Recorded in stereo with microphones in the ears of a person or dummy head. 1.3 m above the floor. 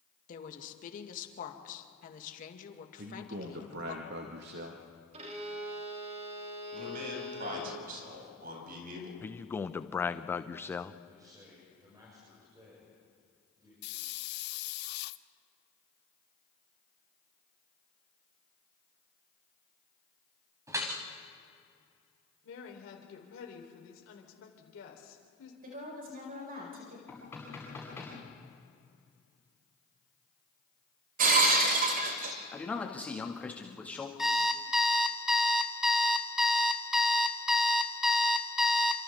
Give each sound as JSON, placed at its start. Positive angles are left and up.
{"t": 0.3, "sound": "a woman speaking", "side_deg": 45, "distance_m": 1.9}
{"t": 3.0, "sound": "a man speaking", "side_deg": -65, "distance_m": 1.7}
{"t": 5.1, "sound": "a violin", "side_deg": -40, "distance_m": 2.5}
{"t": 6.7, "sound": "a man speaking", "side_deg": -55, "distance_m": 7.0}
{"t": 9.2, "sound": "a man speaking", "side_deg": 20, "distance_m": 0.9}
{"t": 11.1, "sound": "a man speaking", "side_deg": -25, "distance_m": 6.5}
{"t": 13.8, "sound": "a hiss", "side_deg": 65, "distance_m": 0.7}
{"t": 20.7, "sound": "dripping", "side_deg": -20, "distance_m": 2.0}
{"t": 22.4, "sound": "a woman speaking", "side_deg": 80, "distance_m": 4.0}
{"t": 25.6, "sound": "a woman speaking", "side_deg": -45, "distance_m": 5.0}
{"t": 27.1, "sound": "knocking", "side_deg": 20, "distance_m": 10.0}
{"t": 31.2, "sound": "breaking glass", "side_deg": -45, "distance_m": 2.0}
{"t": 32.5, "sound": "a man speaking", "side_deg": 15, "distance_m": 2.0}
{"t": 34.2, "sound": "an alarm clock", "side_deg": -10, "distance_m": 1.0}